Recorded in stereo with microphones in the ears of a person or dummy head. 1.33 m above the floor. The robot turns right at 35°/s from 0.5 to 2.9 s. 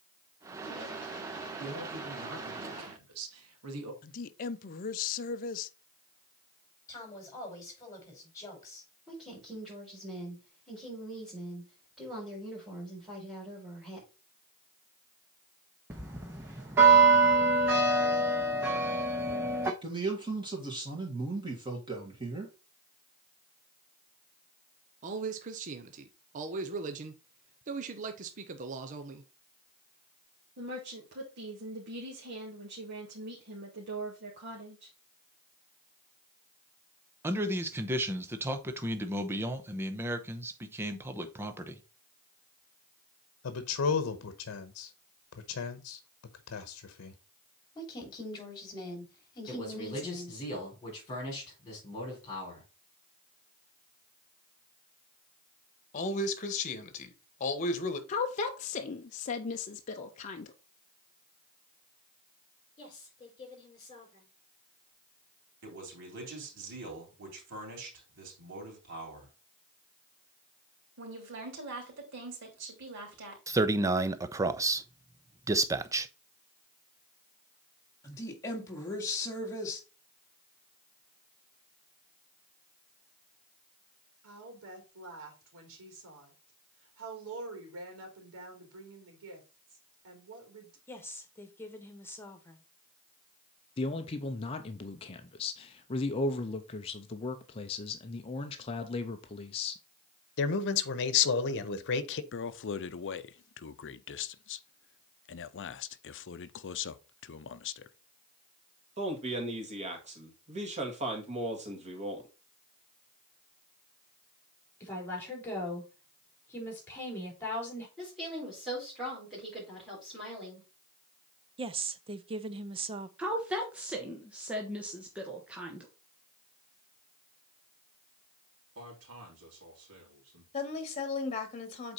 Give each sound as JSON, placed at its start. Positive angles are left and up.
{"t": 1.6, "sound": "a man speaking", "azimuth_deg": -130, "distance_m": 2.0}
{"t": 4.0, "sound": "a woman speaking", "side_deg": 45, "distance_m": 0.7}
{"t": 6.9, "sound": "a woman speaking", "side_deg": 20, "distance_m": 5.0}
{"t": 9.1, "sound": "a woman speaking", "side_deg": -5, "distance_m": 4.5}
{"t": 15.9, "sound": "a bell", "side_deg": -5, "distance_m": 0.6}
{"t": 19.8, "sound": "a man speaking", "side_deg": -25, "distance_m": 1.8}
{"t": 25.0, "sound": "a man speaking", "side_deg": -40, "distance_m": 0.8}
{"t": 30.6, "sound": "a woman speaking", "side_deg": -60, "distance_m": 2.0}
{"t": 37.2, "sound": "a man speaking", "side_deg": -15, "distance_m": 1.0}
{"t": 43.4, "sound": "a man speaking", "side_deg": 70, "distance_m": 1.0}
{"t": 47.8, "sound": "a woman speaking", "side_deg": 25, "distance_m": 3.0}
{"t": 49.5, "sound": "a man speaking", "side_deg": 25, "distance_m": 4.5}
{"t": 55.9, "sound": "a man speaking", "side_deg": 40, "distance_m": 1.6}
{"t": 58.1, "sound": "a woman speaking", "side_deg": 40, "distance_m": 0.7}
{"t": 62.8, "sound": "a woman speaking", "side_deg": 25, "distance_m": 5.0}
{"t": 65.6, "sound": "a man speaking", "side_deg": -65, "distance_m": 3.5}
{"t": 71.0, "sound": "a woman speaking", "side_deg": -60, "distance_m": 3.0}
{"t": 73.5, "sound": "a man speaking", "side_deg": -20, "distance_m": 0.5}
{"t": 78.0, "sound": "a woman speaking", "side_deg": 15, "distance_m": 2.0}
{"t": 84.2, "sound": "a woman speaking", "side_deg": -80, "distance_m": 3.0}
{"t": 90.9, "sound": "a woman speaking", "side_deg": 10, "distance_m": 1.3}
{"t": 93.8, "sound": "a man speaking", "side_deg": 25, "distance_m": 0.7}
{"t": 100.4, "sound": "a man speaking", "side_deg": 60, "distance_m": 1.1}
{"t": 102.3, "sound": "a man speaking", "side_deg": 55, "distance_m": 0.6}
{"t": 109.0, "sound": "a man speaking", "side_deg": -35, "distance_m": 2.0}
{"t": 114.8, "sound": "a woman speaking", "side_deg": 15, "distance_m": 3.5}
{"t": 118.0, "sound": "a woman speaking", "side_deg": 0, "distance_m": 4.5}
{"t": 121.6, "sound": "a woman speaking", "side_deg": -30, "distance_m": 0.6}
{"t": 123.2, "sound": "a woman speaking", "side_deg": -5, "distance_m": 1.2}
{"t": 128.8, "sound": "a man speaking", "side_deg": -80, "distance_m": 3.0}
{"t": 130.5, "sound": "a woman speaking", "side_deg": 35, "distance_m": 2.0}